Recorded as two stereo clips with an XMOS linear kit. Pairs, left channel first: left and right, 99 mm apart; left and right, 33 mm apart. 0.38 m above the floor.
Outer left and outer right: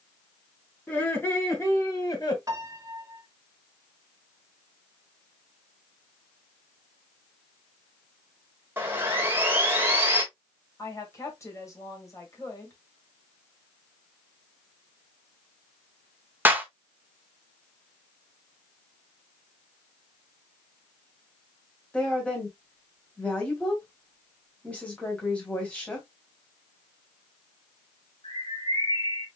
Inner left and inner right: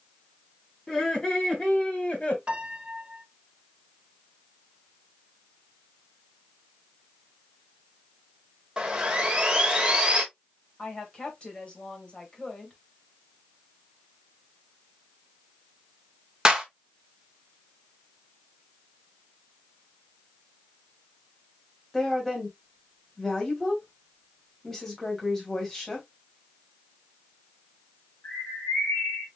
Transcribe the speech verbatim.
I have kept it as long as I could. They are then valuable? Missus Gregory's voice shook.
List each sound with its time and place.
0.9 s laughter: 15° left (ahead or behind), 2.5 m; by 2.4 s 45° left (ahead or behind), 1.8 m
2.5 s a piano: 35° right (ahead or behind), 1.0 m
8.8 s sawing: 25° right (ahead or behind), 1.3 m
10.8 s a woman speaking: 30° left (ahead or behind), 1.9 m
16.4 s a clap: 20° right (ahead or behind), 0.9 m
21.9 s a woman speaking: 15° left (ahead or behind), 2.5 m
28.2 s a bird: 60° left (ahead or behind), 1.7 m